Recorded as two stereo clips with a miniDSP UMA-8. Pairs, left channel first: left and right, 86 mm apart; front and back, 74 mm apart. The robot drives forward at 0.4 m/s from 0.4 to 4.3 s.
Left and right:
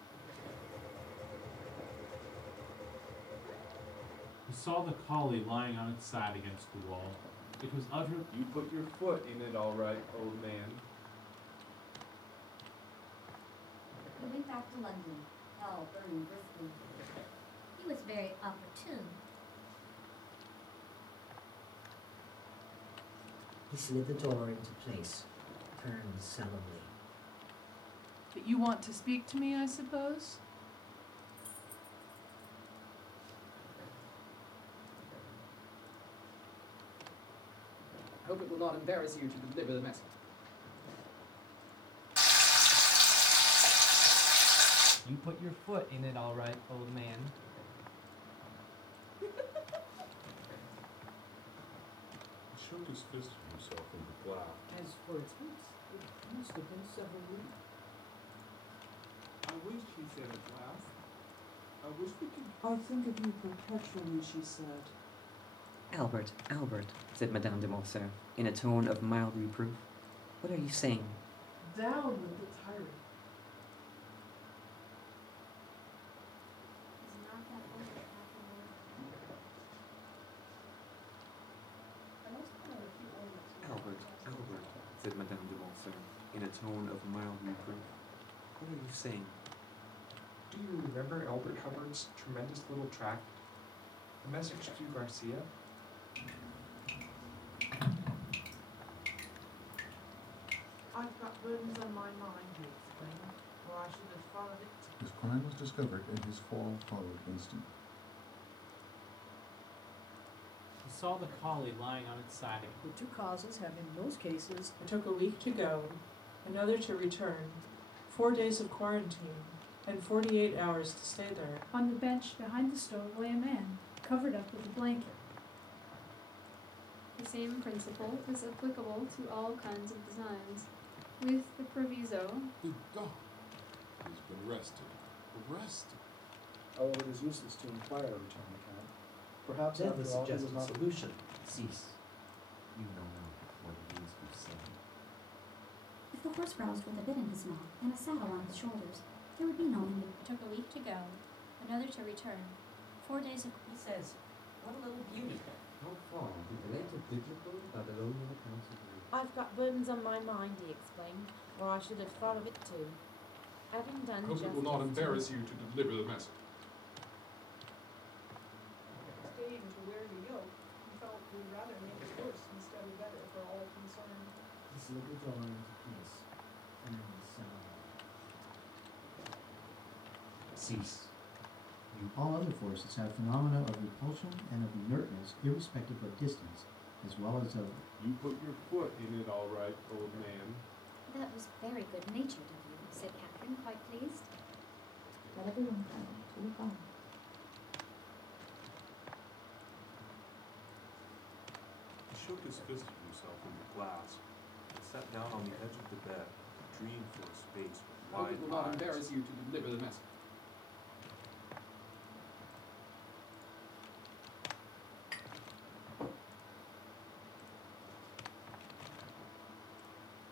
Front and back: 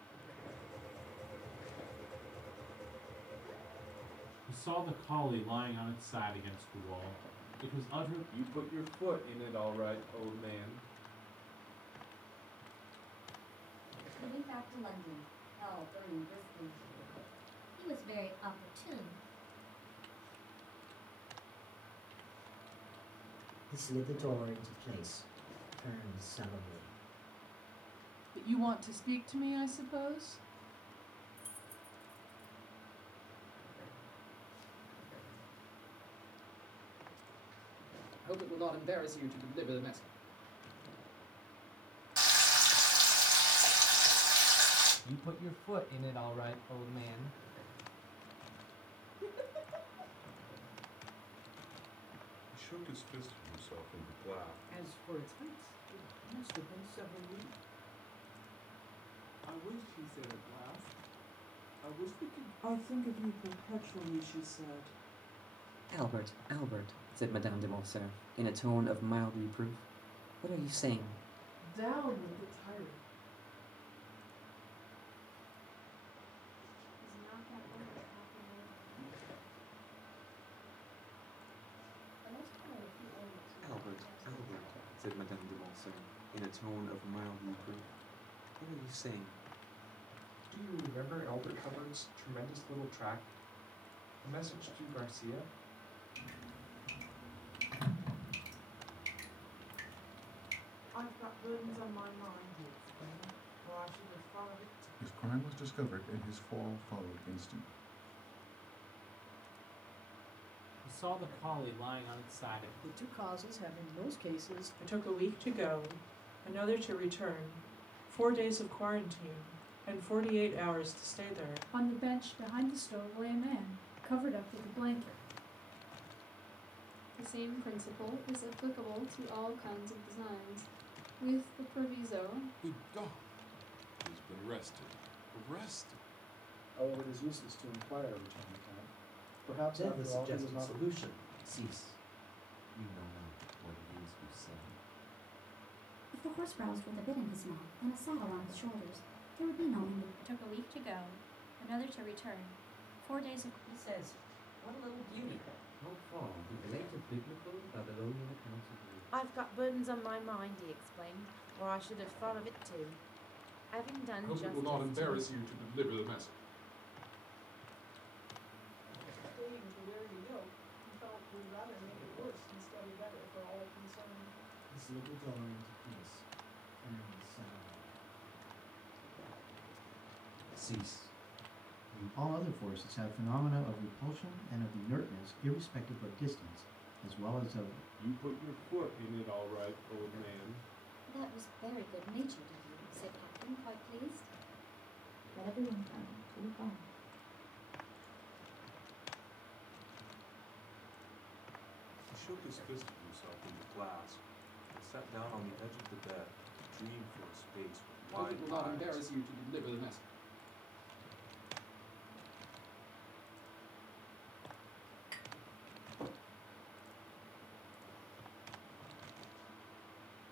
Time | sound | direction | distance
4.5 | a man speaking | 165° left | 2.5 m
8.3 | a man speaking | 155° right | 2 m
14.2 | a woman speaking | straight behind | 1.9 m
17.8 | a woman speaking | 155° right | 1.8 m
23.7 | a man speaking | 175° right | 3 m
28.4 | a woman speaking | 175° right | 0.7 m
31.4 | keys jangling | 85° left | 1.0 m
38.2 | a man speaking | 150° left | 1.2 m
42.2 | frying | 155° right | 1.3 m
45.0 | a man speaking | 40° right | 0.6 m
49.2 | a giggle | straight behind | 0.8 m
52.5 | a man speaking | 90° left | 1.3 m
54.7 | a man speaking | 90° left | 1.2 m
59.5 | a man speaking | 165° right | 2.5 m
62.6 | a woman speaking | 130° left | 0.7 m
65.9 | a man speaking | 165° left | 0.6 m
71.6 | a woman speaking | 160° right | 2 m
77.0 | a woman speaking | 160° right | 3 m
82.2 | a woman speaking | 165° left | 2.5 m
83.6 | a man speaking | 155° left | 0.7 m
90.5 | a man speaking | 175° left | 1.7 m
96.2 | dripping | 165° left | 2 m
100.9 | a woman speaking | 175° left | 3 m
105.0 | a man speaking | 90° left | 0.7 m
110.8 | a man speaking | 140° right | 1.2 m
112.8 | a man speaking | 150° left | 0.6 m
114.8 | a woman speaking | 110° left | 1.0 m
121.7 | a woman speaking | 165° left | 0.8 m
127.2 | a woman speaking | 165° right | 0.8 m
132.6 | a man speaking | 90° right | 0.6 m
136.8 | a man speaking | 155° right | 3.5 m
139.7 | a man speaking | straight behind | 1.2 m
141.4 | a man speaking | 160° right | 1.8 m
146.1 | a woman speaking | 150° right | 2 m
150.2 | a woman speaking | 110° right | 0.6 m
153.7 | a man speaking | 150° left | 1.8 m
155.8 | a man speaking | 120° left | 1.0 m
159.1 | a woman speaking | 90° left | 0.5 m
164.2 | a man speaking | 175° right | 1.6 m
169.2 | a woman speaking | 175° right | 3 m
174.7 | a man speaking | 160° left | 1.2 m
180.6 | a man speaking | straight behind | 3.5 m
182.2 | a man speaking | 100° left | 1.4 m
188.0 | a man speaking | 170° right | 0.6 m
191.1 | a woman speaking | 175° left | 1.0 m
195.3 | a woman speaking | 130° left | 0.9 m
202.1 | a man speaking | 145° left | 0.9 m
208.1 | a man speaking | 160° left | 1.3 m
215.1 | tapping | 175° right | 1.8 m